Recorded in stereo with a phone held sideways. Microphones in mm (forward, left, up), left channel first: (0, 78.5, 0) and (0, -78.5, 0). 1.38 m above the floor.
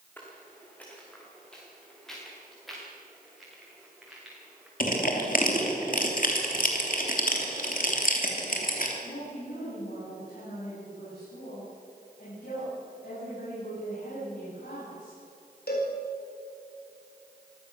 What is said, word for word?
It won't be you anymore by the time I'm able to go to school. And Gil, everybody will get ahead of me in class.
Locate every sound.
0.2 s footsteps: 10° left (ahead or behind), 5.5 m; by 4.7 s 5° right (ahead or behind), 8.5 m
4.8 s crushing: 60° left (ahead or behind), 3 m
9.0 s a woman speaking: 75° left (ahead or behind), 9.5 m
15.7 s a cowbell: 80° left, 4.5 m